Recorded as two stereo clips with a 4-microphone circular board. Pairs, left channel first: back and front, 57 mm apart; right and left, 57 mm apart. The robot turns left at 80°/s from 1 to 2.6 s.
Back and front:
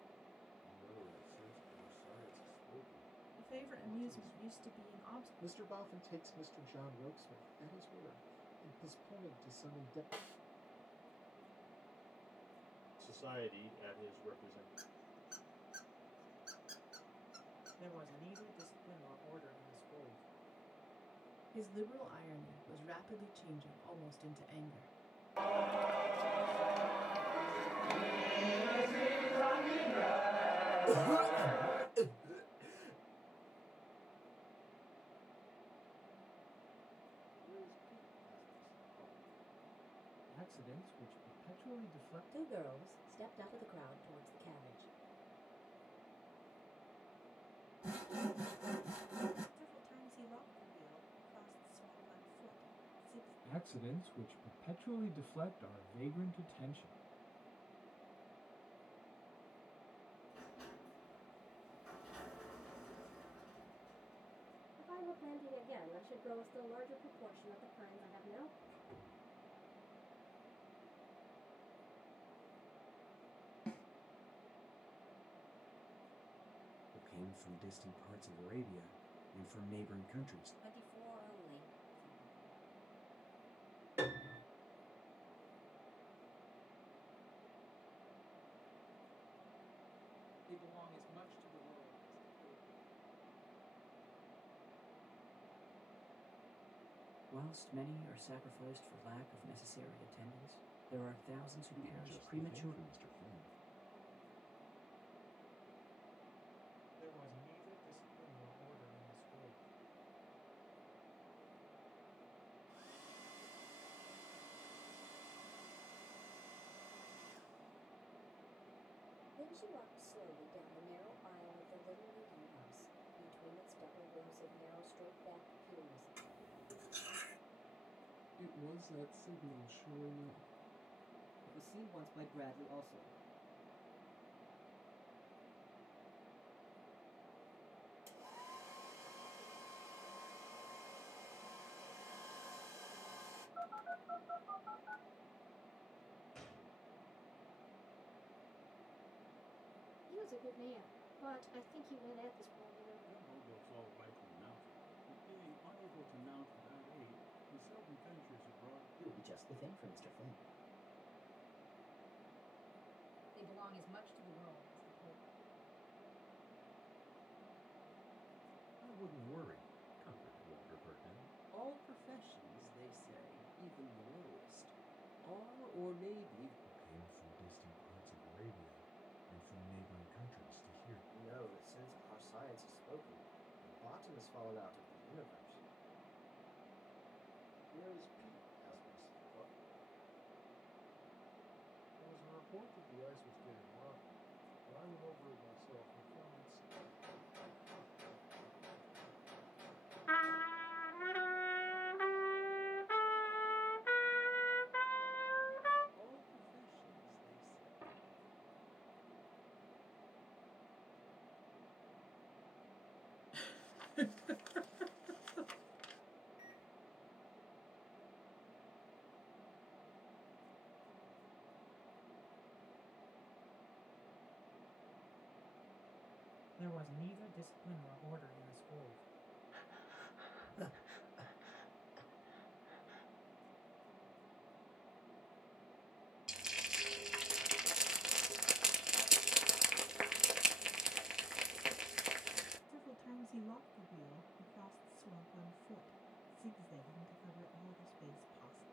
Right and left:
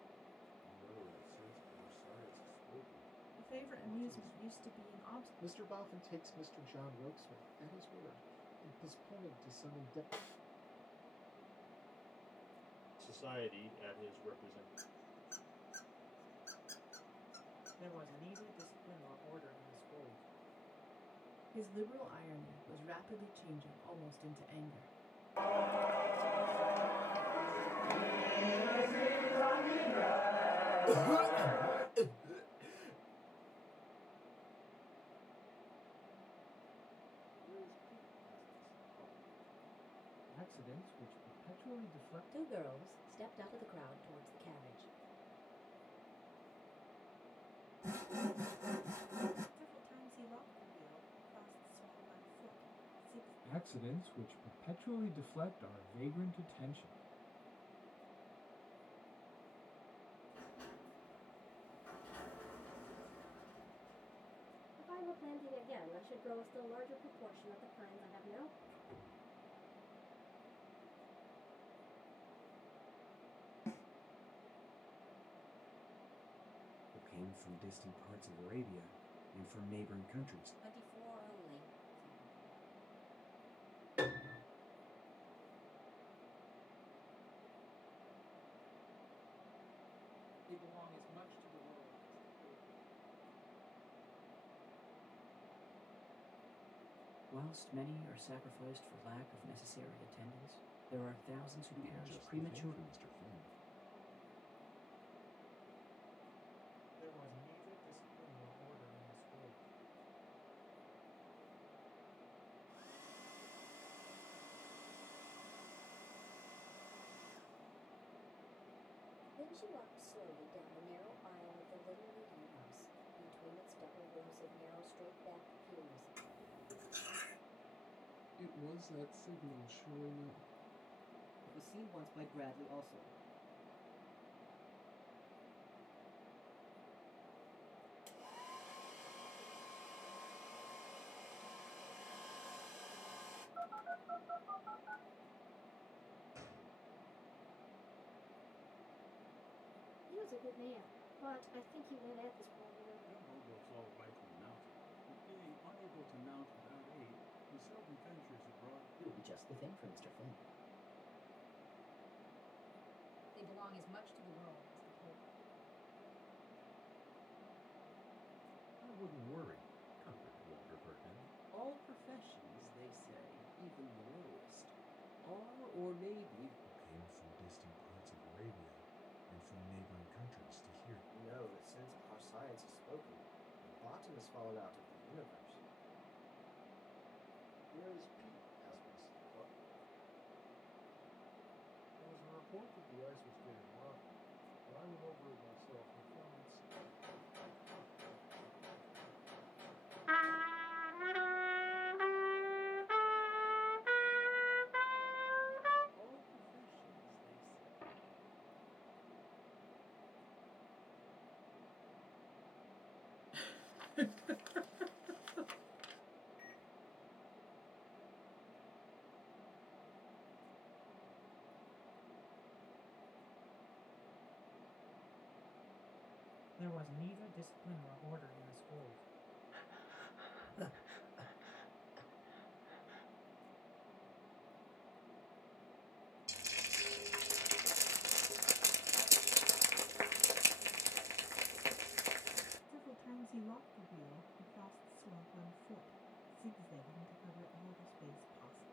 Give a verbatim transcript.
A favorite amusement used to be an obstacle. Mister Boffin takes Mister John Rokesmith at his word and is pointed to some independent society at his representative. There was neither discipline nor order in the schools. His liberal irony was rapidly changing almost into anger. Accidents which perpetually deflect. Two girls stepped out of the crowd towards the carriage. Several times he rocked the wheel across the swell on foot. Accidents which perpetually deflect our vagrant attention. If I were planting again, I should grow a still larger proportion of the kinds I have now. Came from distant parts of Arabia and from neighboring countries. Twenty-four only. They belong as much to the world as the poor. Whilst many are sacrificed for lack of necessary attendance, there are thousands who perish prematurely. Mister Flynn. There was neither discipline nor order in the school. Then she walked slowly down the narrow aisle of the little meeting house, between its double rows of narrow, straight-backed pews. It was that signal, sure enough. It was seen once by Bradley also. He was a good man, but I think he went at this program. Hobo's all right from the mountain. But being unable to mount without aid, he seldom ventures abroad. He would be just the thing for Mister Flynn. They belong as much to the world as the poor. I wouldn't worry. Comfort, Walter Burton. All professions, they say, even the lowest, are or may be came from distant parts of Arabia and from neighboring countries to here. We know that since our science has spoken, the bottom has fallen out of the universe. Where is Pete? asked Mister Clark. There was a report that the ice was getting rough, but I went over it myself and found it's... There was neither discipline nor order in the schools. Several times he rocked the wheel and crossed the swamp on foot, zigzagging to cover all the space possible.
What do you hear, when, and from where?
0.6 s a man speaking: 65° left, 1.7 m; by 4.4 s 65° right, 1.7 m
3.4 s a woman speaking: 55° right, 1.2 m
5.4 s a man speaking: 25° left, 2 m
10.1 s a snare drum: 30° right, 2 m
13.0 s a man speaking: 10° left, 2.5 m
14.8 s a squeak: 65° right, 1.0 m
17.8 s a man speaking: 50° left, 1.6 m
21.5 s a woman speaking: 100° left, 1.4 m
25.4 s singing: 80° right, 1.2 m
30.9 s a cough: 35° left, 2.5 m
37.4 s a man speaking: 55° left, 2.5 m
40.3 s a man speaking: 105° right, 1.2 m
42.3 s a woman speaking: 15° left, 2 m
47.8 s sawing: 60° left, 1.9 m
49.6 s a woman speaking: 75° left, 1.6 m
53.5 s a man speaking: 130° right, 1.3 m
60.3 s a sliding door: 65° right, 1.7 m
64.8 s a woman speaking: 15° left, 1.6 m
68.6 s a squeak: 40° left, 2.5 m
73.7 s a snare drum: 110° right, 0.9 m
76.9 s a man speaking: 85° left, 2.0 m
80.6 s a woman speaking: 10° left, 2 m
84.0 s a piano: 35° left, 2 m
90.5 s a woman speaking: 70° left, 1.3 m
97.3 s a man speaking: 40° left, 1.8 m
101.7 s a man speaking: 25° left, 1.4 m
107.0 s a man speaking: 55° right, 1.7 m
112.7 s a hair dryer: 50° left, 2 m
119.4 s a woman speaking: 15° left, 2.5 m
126.2 s cutlery clinking: 50° left, 2 m
128.4 s a woman speaking: 15° right, 1.9 m
131.5 s a man speaking: 10° left, 3 m
138.1 s a hair dryer: 15° left, 2.5 m
143.6 s a phone buzzing: 65° left, 2 m
146.3 s a gunshot: 100° left, 0.9 m
150.1 s a woman speaking: 70° left, 1.9 m
153.1 s a man speaking: 5° right, 2.0 m
159.0 s a man speaking: 40° left, 2.5 m
163.3 s a woman speaking: 5° left, 1.2 m
168.8 s a man speaking: 85° left, 1.2 m
171.5 s a woman speaking: 45° left, 1.5 m
176.7 s a man speaking: 175° left, 1.4 m
181.1 s a man speaking: 10° left, 2.5 m
187.7 s a man speaking: 10° left, 3 m
192.0 s a man speaking: 55° left, 2 m
196.7 s a gunshot: 50° left, 1.9 m
200.1 s a trumpet: 150° left, 0.5 m
205.9 s a woman speaking: 80° left, 1.9 m
207.8 s a dropped coin: 30° right, 1.2 m
213.3 s a giggle: 130° left, 0.6 m
216.4 s a microwave: 25° left, 2.5 m
226.6 s a man speaking: 145° right, 1.1 m
229.5 s breathing: 45° left, 1.6 m
236.3 s frying: 80° left, 0.5 m
242.7 s a woman speaking: 105° right, 1.3 m